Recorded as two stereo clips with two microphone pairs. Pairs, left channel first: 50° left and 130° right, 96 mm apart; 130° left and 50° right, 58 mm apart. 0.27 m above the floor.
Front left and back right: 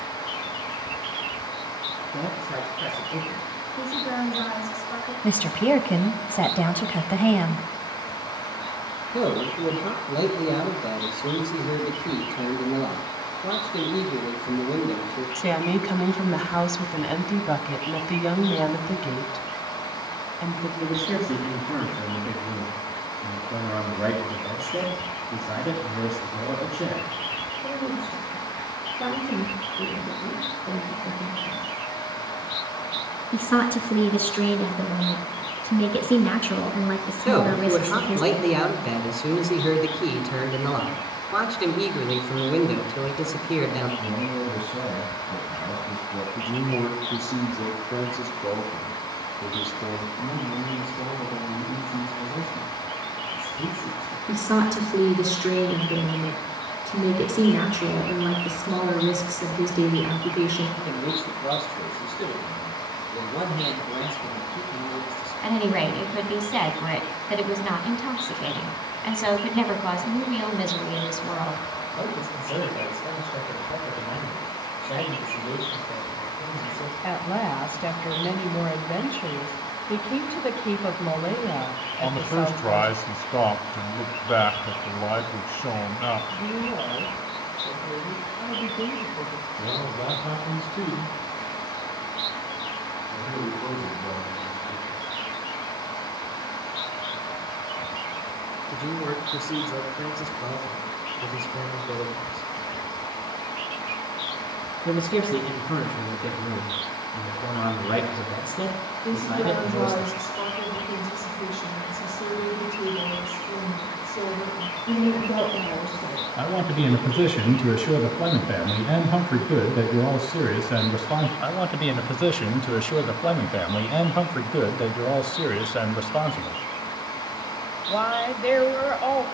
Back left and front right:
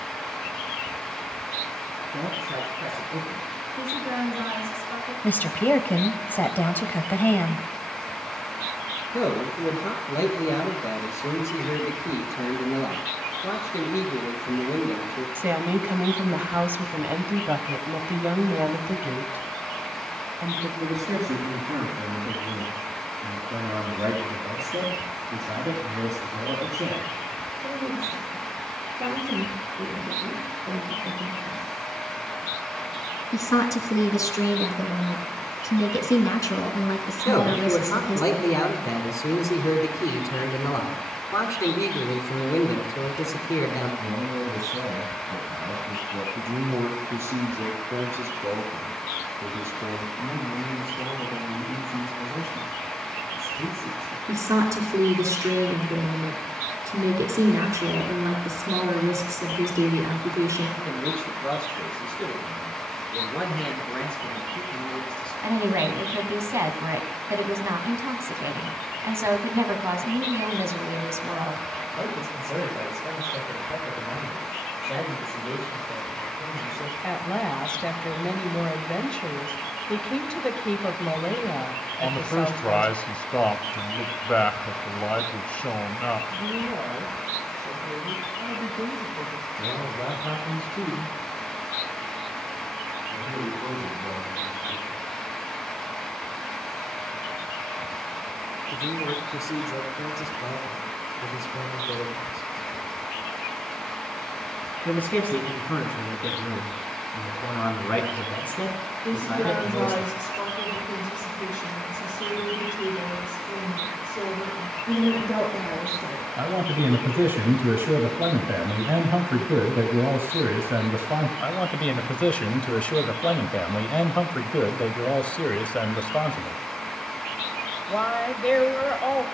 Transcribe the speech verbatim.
Don't try to press it open. Casey Brown's eyes sparkled. Mister Pierkin sat down to cut the ham. Cody, who had hopped lightly out of bed as soon as he heard the key turned in the lock, watched him eagerly from the window to... Sammy, coming from the house with an empty bucket, met the young man at the gate and... There was scarcely any furniture in the big room. In the corner on the right was a bedstead. Beside it, nearest the door, a chair. Wait a second. Fountain, he interviewed, going to open the house. He sought to flee the strain of the moment, to make it seem natural and like the smaller Cody, risks who had hopped lightly out of bed as soon as he heard the key turned in the lock, watched him eagerly from the window till it disappeared down... The only way to say the house was what the dream work precedes of Francis Baldwin. It is called Memory Installed on the Innocence Possession. Stacy's. He sought to flee the strain of the moment, to make it seem natural and like the smaller risks of his daily occupation. In which the cross-traces stood upon him, with one hand grasping a peeking lids. At any rate, it could be said for it that it was not intoxicating, and so could never cause any real misery in this world. I was disconcerted by this unexpected effect of the language. Shaggy disengaged himself from the things and said... At last, after many more adventures, they came to the Cape of Malaya. On the, the first rise, he stopped and looked back at the light which shone out. Well, said Gertie, I'll begin to visit. Well, that happens too. I hear we close it well next week. The dream work proceeds like Francis Baldwin, with his family photographs. There was scarcely any furniture in the big room. In the corner on the right was a bedstead. Casey Brown's eyes sparkled with anticipation as he surveyed the table splendid with silver and even an adult bow was sighted. I want to be in a position to assure the Fleming family and Humphrey Good that you're all serious and responsible. I want to be in a position to assure the Fleming family and Humphrey Good that you're all serious and responsible. Why, there were all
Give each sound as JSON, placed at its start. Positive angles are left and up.
{"t": 2.1, "sound": "a man speaking", "azimuth_deg": -30, "distance_m": 3.5}
{"t": 3.8, "sound": "a woman speaking", "azimuth_deg": -10, "distance_m": 4.0}
{"t": 5.2, "sound": "a woman speaking", "azimuth_deg": 110, "distance_m": 1.1}
{"t": 9.1, "sound": "a man speaking", "azimuth_deg": 85, "distance_m": 4.5}
{"t": 15.3, "sound": "a woman speaking", "azimuth_deg": -35, "distance_m": 1.3}
{"t": 20.8, "sound": "a man speaking", "azimuth_deg": -40, "distance_m": 4.0}
{"t": 27.6, "sound": "a woman speaking", "azimuth_deg": -20, "distance_m": 5.0}
{"t": 33.3, "sound": "a woman speaking", "azimuth_deg": 120, "distance_m": 3.0}
{"t": 37.2, "sound": "a man speaking", "azimuth_deg": 140, "distance_m": 3.0}
{"t": 44.0, "sound": "a man speaking", "azimuth_deg": -55, "distance_m": 4.0}
{"t": 46.4, "sound": "a man speaking", "azimuth_deg": -10, "distance_m": 4.5}
{"t": 50.2, "sound": "a man speaking", "azimuth_deg": 40, "distance_m": 7.0}
{"t": 54.3, "sound": "a woman speaking", "azimuth_deg": -60, "distance_m": 3.0}
{"t": 60.8, "sound": "a man speaking", "azimuth_deg": 55, "distance_m": 4.5}
{"t": 65.4, "sound": "a woman speaking", "azimuth_deg": -30, "distance_m": 2.5}
{"t": 72.0, "sound": "a man speaking", "azimuth_deg": 45, "distance_m": 8.5}
{"t": 77.0, "sound": "a woman speaking", "azimuth_deg": 85, "distance_m": 1.4}
{"t": 82.0, "sound": "a man speaking", "azimuth_deg": 85, "distance_m": 1.0}
{"t": 86.3, "sound": "a woman speaking", "azimuth_deg": -25, "distance_m": 6.0}
{"t": 89.6, "sound": "a man speaking", "azimuth_deg": 60, "distance_m": 5.0}
{"t": 93.1, "sound": "a man speaking", "azimuth_deg": -10, "distance_m": 10.0}
{"t": 98.7, "sound": "a man speaking", "azimuth_deg": 140, "distance_m": 3.0}
{"t": 104.8, "sound": "a man speaking", "azimuth_deg": 70, "distance_m": 3.5}
{"t": 109.0, "sound": "a woman speaking", "azimuth_deg": 65, "distance_m": 7.0}
{"t": 114.9, "sound": "a woman speaking", "azimuth_deg": 50, "distance_m": 4.0}
{"t": 116.4, "sound": "a man speaking", "azimuth_deg": -50, "distance_m": 1.6}
{"t": 121.4, "sound": "a man speaking", "azimuth_deg": 115, "distance_m": 1.1}
{"t": 127.9, "sound": "a woman speaking", "azimuth_deg": 95, "distance_m": 1.1}